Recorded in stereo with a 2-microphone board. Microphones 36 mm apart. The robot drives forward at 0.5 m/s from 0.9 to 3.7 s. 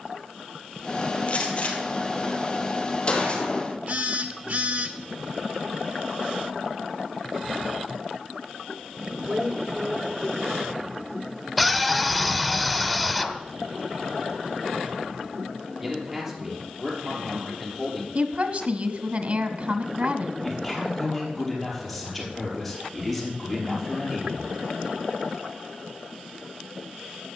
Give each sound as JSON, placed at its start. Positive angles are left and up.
{"t": 1.3, "sound": "a gunshot", "side_deg": 45, "distance_m": 2.5}
{"t": 3.9, "sound": "a phone buzzing", "side_deg": -55, "distance_m": 1.1}
{"t": 9.3, "sound": "a woman speaking", "side_deg": -40, "distance_m": 2.5}
{"t": 11.6, "sound": "a scream", "side_deg": 0, "distance_m": 1.0}
{"t": 15.8, "sound": "a man speaking", "side_deg": -15, "distance_m": 4.0}
{"t": 18.1, "sound": "a woman speaking", "side_deg": -45, "distance_m": 1.5}
{"t": 20.4, "sound": "a man speaking", "side_deg": 0, "distance_m": 5.0}